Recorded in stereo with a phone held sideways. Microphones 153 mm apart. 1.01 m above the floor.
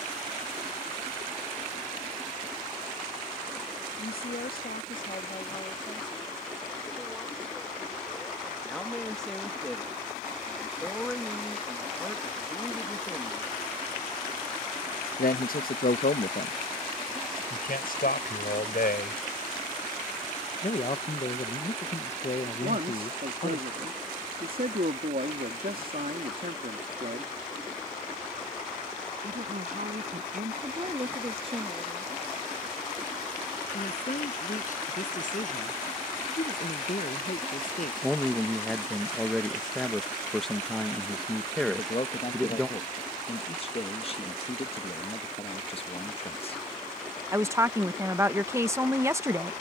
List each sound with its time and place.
4.0 s a woman speaking: 75° left (ahead or behind); by 8.5 s centre (ahead or behind)
8.6 s a man speaking: 5° left (ahead or behind)
15.2 s a man speaking: 70° left (ahead or behind)
17.5 s a man speaking: 70° left (ahead or behind)
20.6 s a man speaking: 45° left (ahead or behind)
22.6 s a man speaking: 70° right (ahead or behind)
29.2 s a woman speaking: 65° right (ahead or behind)
30.6 s a woman speaking: 40° right (ahead or behind)
33.7 s a woman speaking: 55° left (ahead or behind)
38.0 s a man speaking: centre (ahead or behind)
41.7 s a man speaking: 40° left (ahead or behind)
47.3 s a woman speaking: 20° right (ahead or behind)